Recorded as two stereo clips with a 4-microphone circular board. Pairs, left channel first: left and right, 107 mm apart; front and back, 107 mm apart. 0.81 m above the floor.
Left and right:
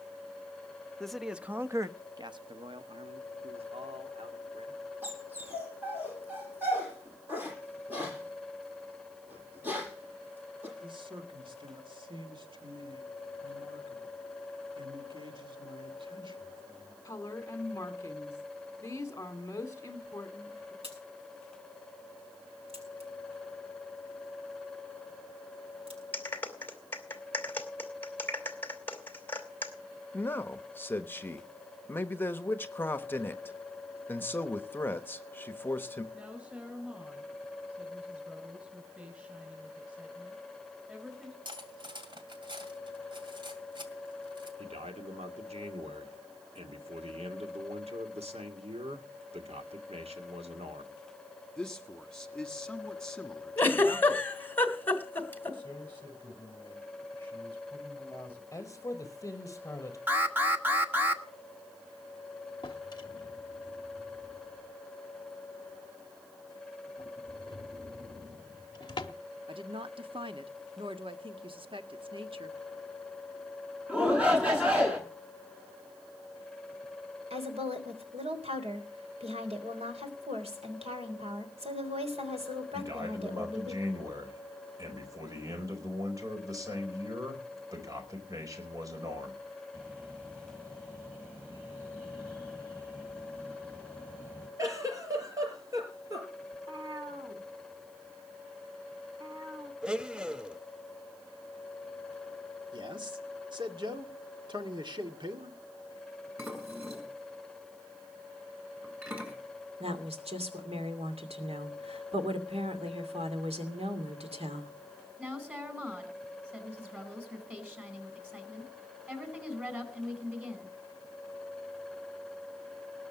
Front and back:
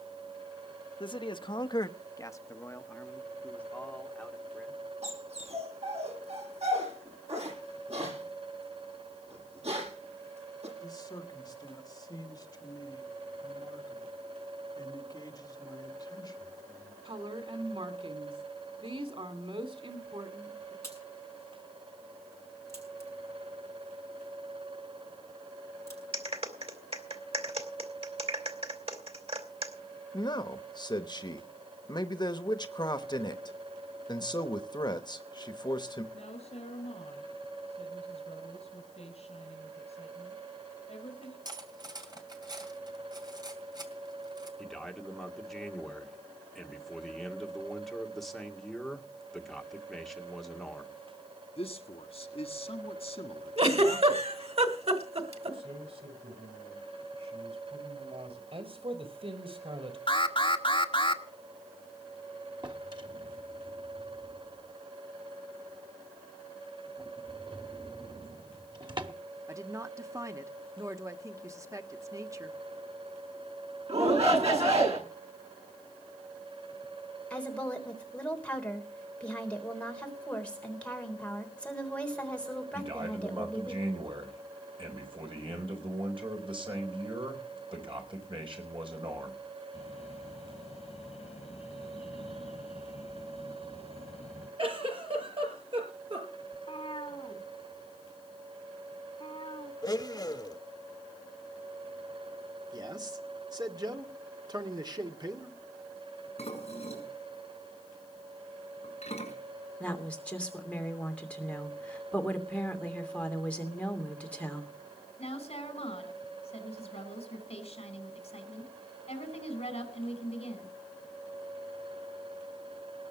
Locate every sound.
1.0 s a man speaking: 10° left, 0.7 m; by 4.8 s 85° right, 2 m
5.0 s a dog barking: 165° right, 8.5 m
10.8 s a man speaking: 55° right, 2.5 m
17.1 s a woman speaking: 155° left, 3 m
20.8 s a crack: 65° right, 7 m
26.1 s a clap: 160° left, 2.5 m
30.1 s a man speaking: 25° left, 0.9 m
36.1 s a woman speaking: 10° right, 4 m
41.5 s cutlery clinking: 130° right, 2.5 m
44.6 s a man speaking: 90° right, 1.9 m
51.6 s a man speaking: 5° left, 1.6 m
53.6 s a giggle: 160° left, 2 m
55.5 s a man speaking: 165° left, 4 m
58.5 s a man speaking: 150° left, 4 m
60.1 s an alarm: 20° right, 1.3 m
62.6 s a drawer: 135° left, 1.1 m
69.5 s a woman speaking: 120° right, 1.1 m
73.9 s a shout: 170° right, 9.5 m
77.3 s a woman speaking: 80° right, 3.5 m
82.7 s a man speaking: 145° right, 4.5 m
89.7 s a bird: 20° right, 3.5 m
94.6 s a giggle: 145° right, 5 m
96.5 s a cat meowing: 40° right, 2.5 m
99.8 s a blender: 15° right, 0.7 m
102.7 s a man speaking: 130° right, 1.6 m
106.4 s dishes clattering: 15° right, 5.5 m
109.8 s a woman speaking: 80° right, 2.5 m
115.2 s a woman speaking: 15° right, 4.5 m